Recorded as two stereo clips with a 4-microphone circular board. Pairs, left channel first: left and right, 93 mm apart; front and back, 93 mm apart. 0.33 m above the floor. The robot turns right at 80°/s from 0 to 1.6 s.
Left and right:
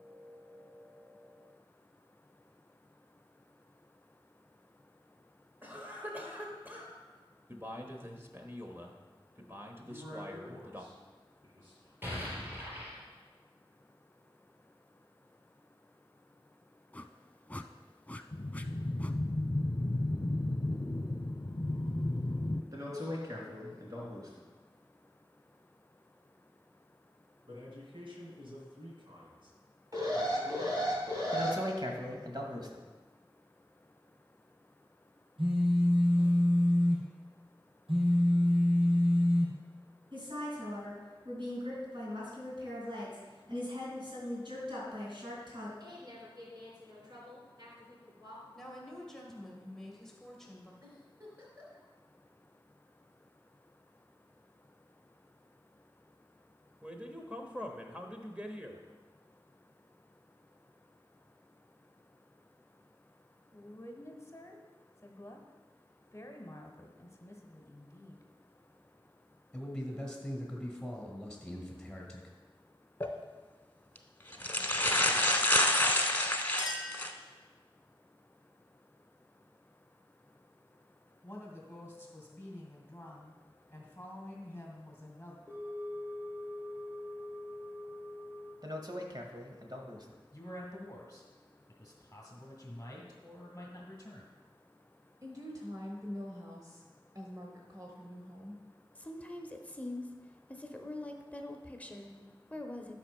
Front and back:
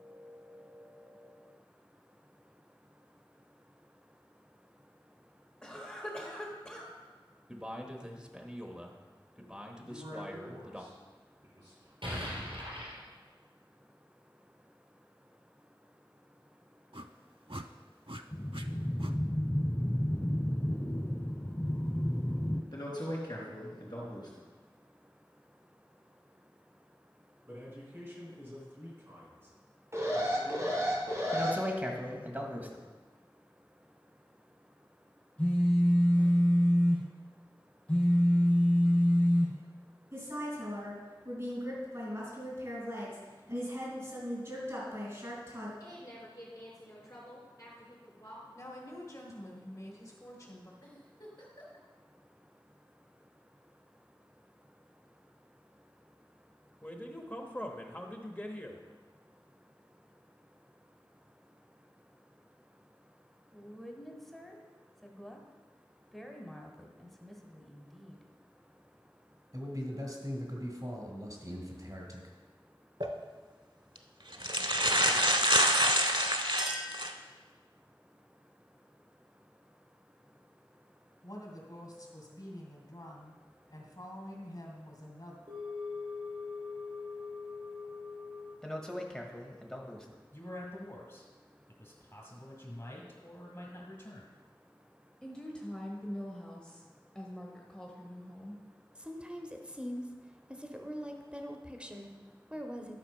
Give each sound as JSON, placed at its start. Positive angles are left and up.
{"t": 5.6, "sound": "a cough", "azimuth_deg": -60, "distance_m": 1.6}
{"t": 7.5, "sound": "a man speaking", "azimuth_deg": -110, "distance_m": 1.1}
{"t": 9.8, "sound": "a man speaking", "azimuth_deg": -145, "distance_m": 4.0}
{"t": 12.0, "sound": "an explosion", "azimuth_deg": -160, "distance_m": 3.5}
{"t": 16.9, "sound": "a whoosh", "azimuth_deg": 165, "distance_m": 0.5}
{"t": 18.3, "sound": "breathing", "azimuth_deg": 55, "distance_m": 0.9}
{"t": 22.7, "sound": "a man speaking", "azimuth_deg": -35, "distance_m": 3.5}
{"t": 27.5, "sound": "a man speaking", "azimuth_deg": -115, "distance_m": 3.0}
{"t": 29.9, "sound": "an alarm", "azimuth_deg": -130, "distance_m": 2.5}
{"t": 31.3, "sound": "a man speaking", "azimuth_deg": -110, "distance_m": 1.6}
{"t": 35.4, "sound": "a phone buzzing", "azimuth_deg": -75, "distance_m": 2.5}
{"t": 40.1, "sound": "a woman speaking", "azimuth_deg": -120, "distance_m": 4.5}
{"t": 45.8, "sound": "a woman speaking", "azimuth_deg": -50, "distance_m": 3.5}
{"t": 48.5, "sound": "a woman speaking", "azimuth_deg": 5, "distance_m": 1.6}
{"t": 50.8, "sound": "a giggle", "azimuth_deg": -30, "distance_m": 3.5}
{"t": 56.8, "sound": "a man speaking", "azimuth_deg": -35, "distance_m": 1.0}
{"t": 63.5, "sound": "a woman speaking", "azimuth_deg": 85, "distance_m": 1.1}
{"t": 69.5, "sound": "a man speaking", "azimuth_deg": 170, "distance_m": 1.9}
{"t": 73.0, "sound": "crumpling", "azimuth_deg": 160, "distance_m": 0.9}
{"t": 76.6, "sound": "a clink", "azimuth_deg": -90, "distance_m": 2.5}
{"t": 81.2, "sound": "a woman speaking", "azimuth_deg": 25, "distance_m": 2.5}
{"t": 85.5, "sound": "a bell", "azimuth_deg": -150, "distance_m": 5.0}
{"t": 88.6, "sound": "a man speaking", "azimuth_deg": -80, "distance_m": 1.3}
{"t": 90.3, "sound": "a man speaking", "azimuth_deg": 35, "distance_m": 1.7}
{"t": 95.2, "sound": "a woman speaking", "azimuth_deg": -75, "distance_m": 1.1}
{"t": 99.0, "sound": "a woman speaking", "azimuth_deg": 125, "distance_m": 0.8}